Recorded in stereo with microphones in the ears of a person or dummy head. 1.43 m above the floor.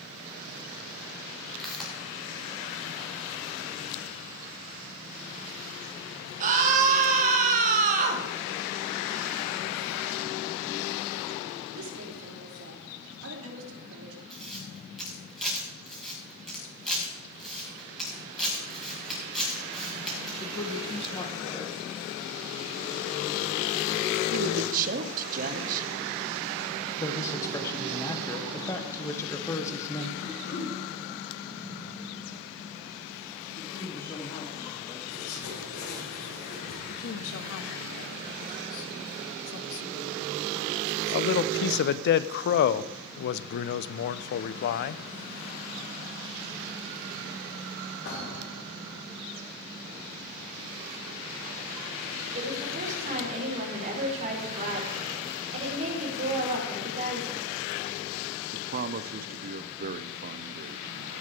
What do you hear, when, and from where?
1.6 s a pop: centre (ahead or behind), 3.5 m
6.4 s a scream: 45° right (ahead or behind), 1.4 m
11.7 s a woman speaking: 80° right, 3.5 m
14.3 s a camera shutter: centre (ahead or behind), 5 m
20.4 s a woman speaking: 25° left (ahead or behind), 1.7 m
24.3 s a woman speaking: 50° right (ahead or behind), 1.1 m
27.0 s a man speaking: 15° left (ahead or behind), 1.3 m
30.2 s throat clearing: 60° left (ahead or behind), 2.5 m
33.5 s a woman speaking: 50° left (ahead or behind), 2.5 m
35.1 s writing: 85° left, 7.5 m
36.9 s a woman speaking: 75° left (ahead or behind), 1.4 m
41.1 s a man speaking: 55° left (ahead or behind), 0.6 m
48.0 s a thud: 70° left (ahead or behind), 7 m
52.4 s a woman speaking: 40° right (ahead or behind), 4 m
58.5 s a man speaking: 45° right (ahead or behind), 0.6 m